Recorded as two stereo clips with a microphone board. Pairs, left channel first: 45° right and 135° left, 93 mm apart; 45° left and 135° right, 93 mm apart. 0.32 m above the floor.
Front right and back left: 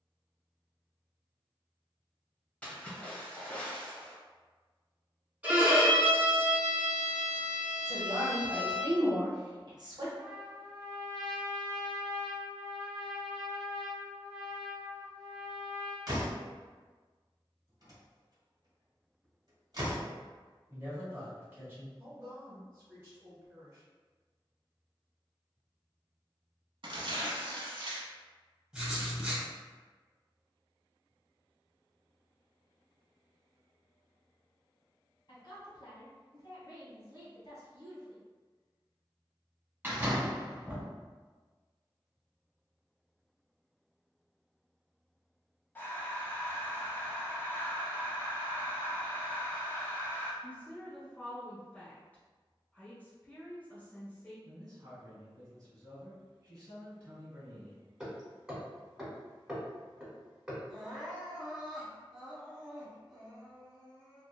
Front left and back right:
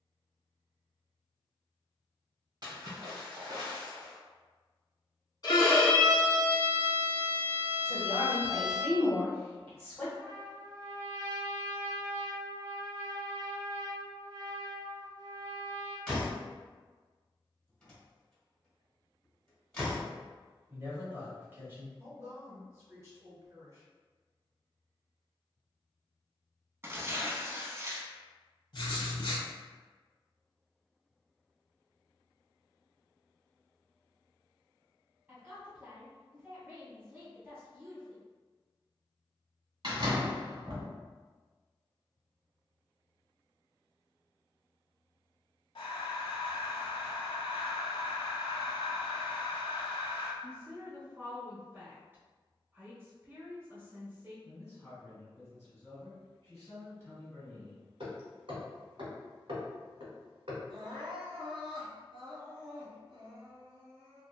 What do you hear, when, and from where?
2.6 s a splash: 120° right, 0.9 m
5.4 s a violin: 65° left, 0.9 m
7.8 s a woman speaking: 125° left, 1.4 m
10.2 s a trumpet: 140° right, 1.1 m
16.1 s a door slam: 120° left, 1.4 m
20.7 s a man speaking: straight behind, 1.1 m
22.0 s a woman speaking: 170° right, 1.9 m
26.8 s tearing paper: 165° left, 0.6 m
28.7 s writing: 55° left, 0.9 m
35.3 s a woman speaking: 65° right, 1.5 m
39.8 s a door slam: 160° right, 1.5 m
45.8 s breathing: 25° left, 0.6 m
50.4 s a woman speaking: 95° right, 1.2 m
54.5 s a man speaking: 110° left, 1.5 m
58.0 s hammering: 145° right, 0.9 m
60.7 s crying: 140° right, 1.1 m